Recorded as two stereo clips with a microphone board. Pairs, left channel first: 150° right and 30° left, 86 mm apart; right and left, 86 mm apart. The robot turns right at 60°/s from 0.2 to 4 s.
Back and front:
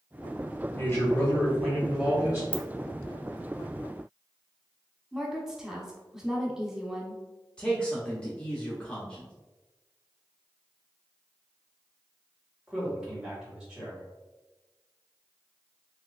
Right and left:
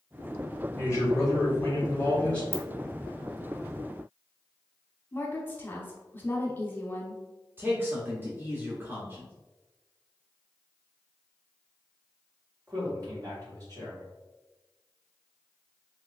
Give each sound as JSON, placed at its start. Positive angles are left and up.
{"t": 0.8, "sound": "a man speaking", "azimuth_deg": -120, "distance_m": 1.5}
{"t": 2.5, "sound": "a ringtone", "azimuth_deg": 145, "distance_m": 0.5}
{"t": 5.1, "sound": "a woman speaking", "azimuth_deg": -45, "distance_m": 0.9}
{"t": 7.6, "sound": "a man speaking", "azimuth_deg": 140, "distance_m": 1.0}
{"t": 12.7, "sound": "a man speaking", "azimuth_deg": 110, "distance_m": 1.7}